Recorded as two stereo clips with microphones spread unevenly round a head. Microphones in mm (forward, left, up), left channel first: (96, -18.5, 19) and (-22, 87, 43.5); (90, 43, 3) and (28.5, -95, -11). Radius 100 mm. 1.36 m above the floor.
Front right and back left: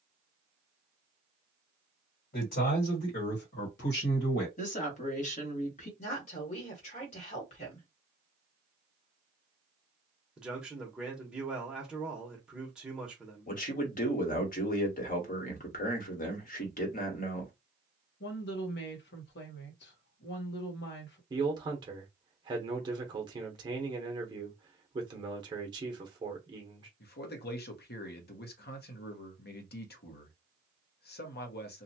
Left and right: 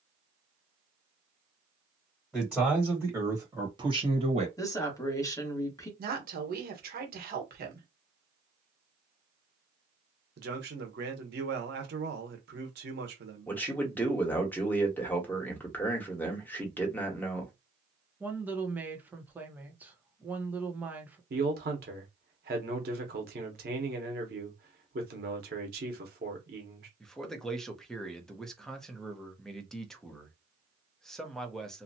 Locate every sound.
2.3 s a man speaking: 20° right, 1.7 m; by 4.5 s 70° right, 1.3 m
4.6 s a woman speaking: 5° right, 1.6 m
6.0 s a woman speaking: 95° right, 1.4 m
10.4 s a man speaking: 135° right, 0.9 m
13.5 s a man speaking: 15° right, 1.5 m
18.2 s a woman speaking: 35° right, 1.0 m
21.3 s a man speaking: 150° right, 0.9 m
27.0 s a man speaking: 20° right, 1.0 m